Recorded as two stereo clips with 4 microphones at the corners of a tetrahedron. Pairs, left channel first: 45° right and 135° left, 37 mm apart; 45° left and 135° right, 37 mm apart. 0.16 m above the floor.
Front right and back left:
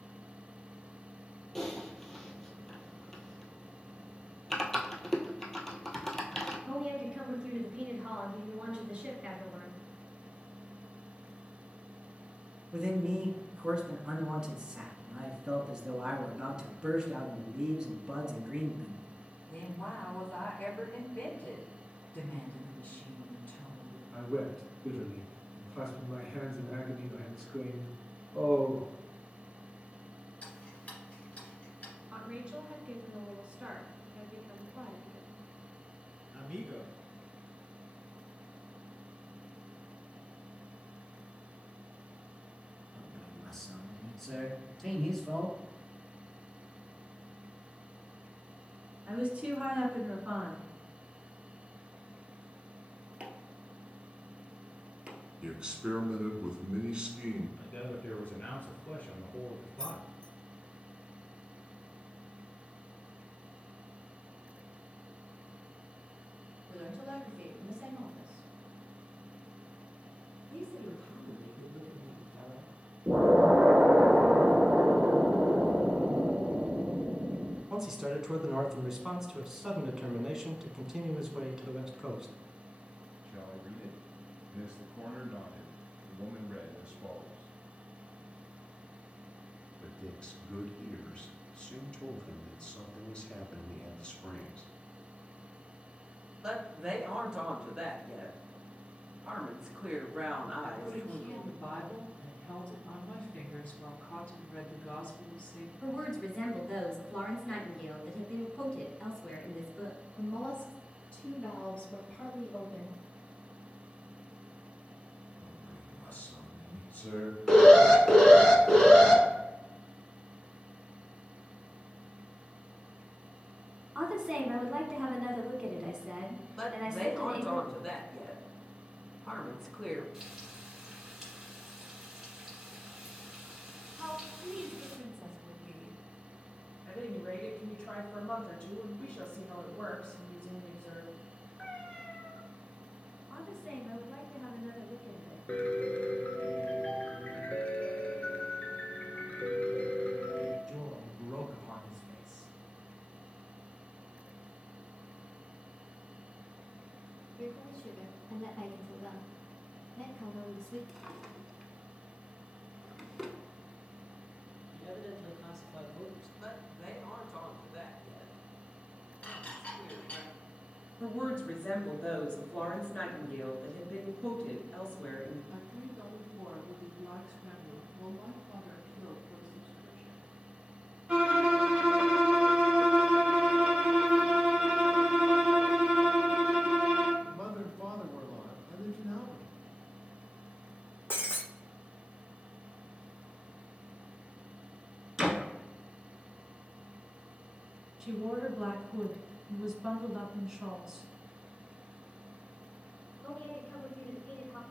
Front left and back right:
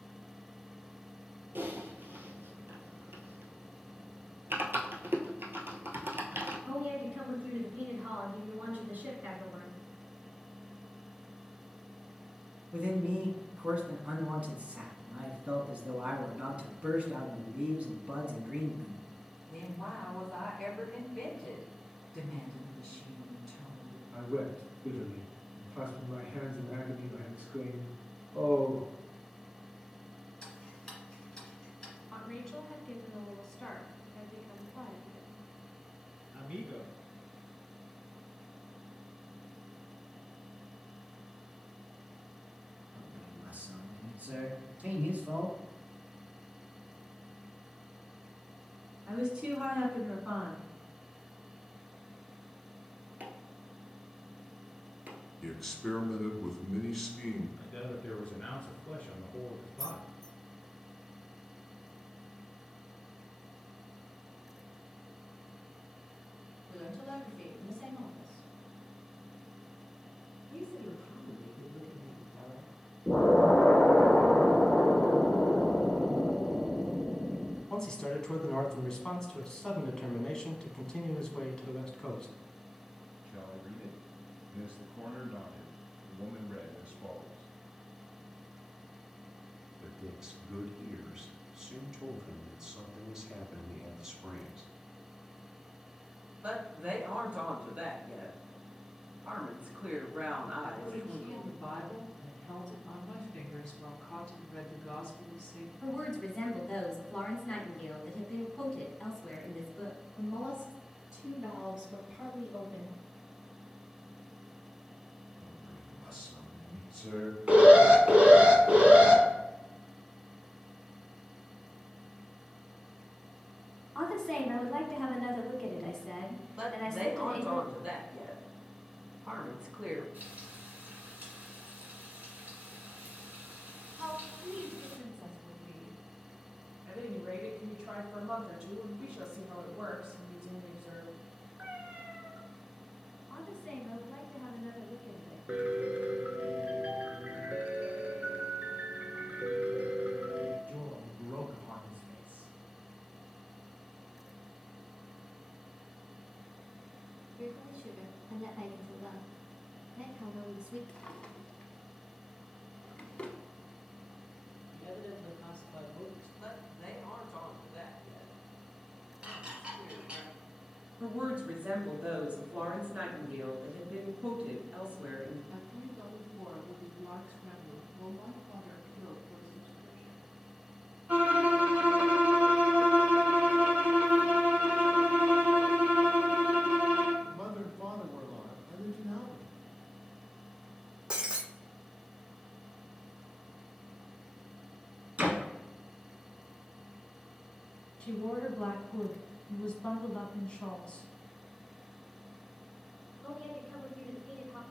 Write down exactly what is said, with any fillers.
Pontiac had come through to the Painted Hall and gave me lunch at the ship, Padawan. Within me coursed an unwanted sap, and I felt as though I were about to burst out into leaves and buds and green things. Then why was I ever invented? Demanded the machine in a tone. I wept bitterly, and clasping my hands in agony, I exclaimed, "Oh!" Aunt Rachel had given a little start, had become quiet again. Amigo. Don't blame my son, sir. Ain't his fault. I was too high up in the pond. He experimented with many schemes. I doubt if there was an ounce of flesh on the whole of his body. We learned telegraphy in the same office. You said you were probably good looking at the fellow. Once he started toward the north in response to a sudden determination to continue his way to the west coast. Shall I read it? And as the coroner nodded, the woman read as follows. But Dick's good ears soon told him that something was happening at the springs. But they aren't on to that yet. Armin's clear brown eyes. He had the Bible and held it on my fingers while Cotton read the Gospel of Saint. Her words resembled those of Florence Nightingale that have been quoted elsewhere in this book. The mollusk's two valves were partly open. Sir. On the same, I would like to have another look at it, I said. But and I they aren't on to that yet. Harmon's clear. How pleased the princess would be. At any rate, it can be tried for a month or two, and we shall see how it works, and musingly observed. On the same, I would like to have another look at it. And let Megan feel well. Meg come home this week. The evidence of classified voters, but they aren't on to that yet. Her words resemble those of Florence Nightingale that have been quoted elsewhere in my three dollars war with the black scrambler. Will my father kill for the subscription? She wore her black hood and was bundled up in shawls. Pontiac had come with you to the Painted Hall.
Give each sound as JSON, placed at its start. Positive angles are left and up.
{"t": 1.6, "sound": "typing on a keyboard", "azimuth_deg": -125, "distance_m": 0.9}
{"t": 6.7, "sound": "a woman speaking", "azimuth_deg": -160, "distance_m": 2.0}
{"t": 12.7, "sound": "a man speaking", "azimuth_deg": -165, "distance_m": 1.4}
{"t": 19.5, "sound": "a woman speaking", "azimuth_deg": -35, "distance_m": 1.9}
{"t": 24.1, "sound": "a man speaking", "azimuth_deg": -125, "distance_m": 1.7}
{"t": 30.4, "sound": "ticking", "azimuth_deg": -20, "distance_m": 1.9}
{"t": 32.1, "sound": "a woman speaking", "azimuth_deg": 125, "distance_m": 1.3}
{"t": 36.3, "sound": "a man speaking", "azimuth_deg": -140, "distance_m": 1.2}
{"t": 42.9, "sound": "a man speaking", "azimuth_deg": -120, "distance_m": 1.7}
{"t": 49.1, "sound": "a woman speaking", "azimuth_deg": 165, "distance_m": 1.3}
{"t": 53.2, "sound": "chopping", "azimuth_deg": -170, "distance_m": 1.2}
{"t": 55.4, "sound": "a man speaking", "azimuth_deg": 130, "distance_m": 1.1}
{"t": 57.6, "sound": "a man speaking", "azimuth_deg": -10, "distance_m": 2.0}
{"t": 59.8, "sound": "keys jangling", "azimuth_deg": -35, "distance_m": 1.0}
{"t": 66.7, "sound": "a woman speaking", "azimuth_deg": 135, "distance_m": 1.8}
{"t": 70.5, "sound": "a woman speaking", "azimuth_deg": 5, "distance_m": 1.9}
{"t": 73.1, "sound": "an explosion", "azimuth_deg": 95, "distance_m": 0.9}
{"t": 77.7, "sound": "a man speaking", "azimuth_deg": 75, "distance_m": 1.0}
{"t": 83.2, "sound": "a man speaking", "azimuth_deg": -170, "distance_m": 2.0}
{"t": 89.8, "sound": "a man speaking", "azimuth_deg": -70, "distance_m": 1.2}
{"t": 96.4, "sound": "a woman speaking", "azimuth_deg": -155, "distance_m": 1.7}
{"t": 100.6, "sound": "a woman speaking", "azimuth_deg": -35, "distance_m": 1.6}
{"t": 105.8, "sound": "a woman speaking", "azimuth_deg": -10, "distance_m": 1.4}
{"t": 110.2, "sound": "a woman speaking", "azimuth_deg": -70, "distance_m": 1.7}
{"t": 115.4, "sound": "a man speaking", "azimuth_deg": -35, "distance_m": 2.0}
{"t": 117.5, "sound": "an alarm", "azimuth_deg": -110, "distance_m": 1.3}
{"t": 124.0, "sound": "a woman speaking", "azimuth_deg": 100, "distance_m": 1.1}
{"t": 126.6, "sound": "a woman speaking", "azimuth_deg": -115, "distance_m": 1.1}
{"t": 130.1, "sound": "frying", "azimuth_deg": -145, "distance_m": 2.0}
{"t": 134.0, "sound": "a woman speaking", "azimuth_deg": -140, "distance_m": 1.1}
{"t": 136.8, "sound": "a woman speaking", "azimuth_deg": -75, "distance_m": 1.2}
{"t": 141.6, "sound": "a cat meowing", "azimuth_deg": -110, "distance_m": 1.0}
{"t": 143.3, "sound": "a woman speaking", "azimuth_deg": 5, "distance_m": 1.4}
{"t": 145.5, "sound": "a piano", "azimuth_deg": -90, "distance_m": 0.6}
{"t": 150.7, "sound": "a man speaking", "azimuth_deg": -130, "distance_m": 1.9}
{"t": 157.4, "sound": "a woman speaking", "azimuth_deg": -80, "distance_m": 1.7}
{"t": 160.9, "sound": "a drawer", "azimuth_deg": 40, "distance_m": 0.7}
{"t": 164.7, "sound": "a man speaking", "azimuth_deg": 30, "distance_m": 1.4}
{"t": 166.4, "sound": "a woman speaking", "azimuth_deg": 25, "distance_m": 1.2}
{"t": 169.2, "sound": "dishes clattering", "azimuth_deg": -80, "distance_m": 1.3}
{"t": 171.0, "sound": "a woman speaking", "azimuth_deg": -90, "distance_m": 1.7}
{"t": 175.5, "sound": "a woman speaking", "azimuth_deg": -150, "distance_m": 1.6}
{"t": 181.1, "sound": "a violin", "azimuth_deg": -175, "distance_m": 1.1}
{"t": 187.2, "sound": "a man speaking", "azimuth_deg": -65, "distance_m": 1.1}
{"t": 191.1, "sound": "breaking glass", "azimuth_deg": -70, "distance_m": 0.8}
{"t": 195.2, "sound": "a door slam", "azimuth_deg": -145, "distance_m": 1.6}
{"t": 198.0, "sound": "a woman speaking", "azimuth_deg": 75, "distance_m": 1.2}
{"t": 203.2, "sound": "a woman speaking", "azimuth_deg": -30, "distance_m": 1.9}